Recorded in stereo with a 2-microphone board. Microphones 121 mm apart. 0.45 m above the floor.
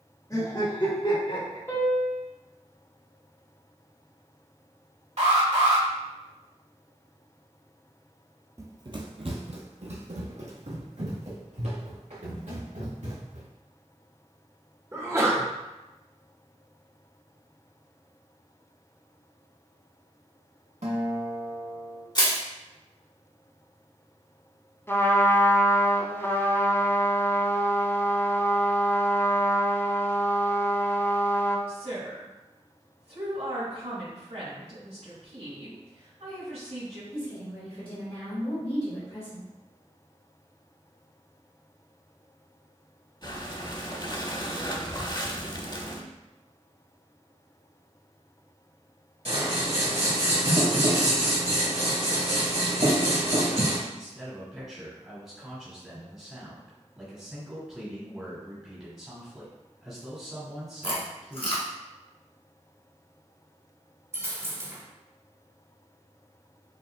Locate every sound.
0.3 s laughter: 25° left (ahead or behind), 1.6 m; by 1.6 s 55° left (ahead or behind), 2.0 m
1.7 s a piano: 15° left (ahead or behind), 1.6 m
5.2 s an alarm: 65° right (ahead or behind), 1.2 m
8.6 s running footsteps: 25° right (ahead or behind), 0.6 m; by 13.5 s 80° right, 3 m
14.9 s a sneeze: 25° right (ahead or behind), 1.4 m
20.8 s a guitar: 70° right (ahead or behind), 1.2 m
22.1 s crushing: 40° left (ahead or behind), 1.4 m
24.9 s a trumpet: 20° left (ahead or behind), 0.6 m
31.7 s a woman speaking: 65° right (ahead or behind), 2.0 m
37.1 s a woman speaking: 50° left (ahead or behind), 2 m
43.2 s breathing: 40° left (ahead or behind), 0.5 m
49.2 s scissors: 60° right (ahead or behind), 1.9 m
53.9 s a man speaking: 5° right (ahead or behind), 1.4 m
60.8 s chewing: 55° left (ahead or behind), 1.5 m
64.1 s a dropped coin: 25° right (ahead or behind), 1.0 m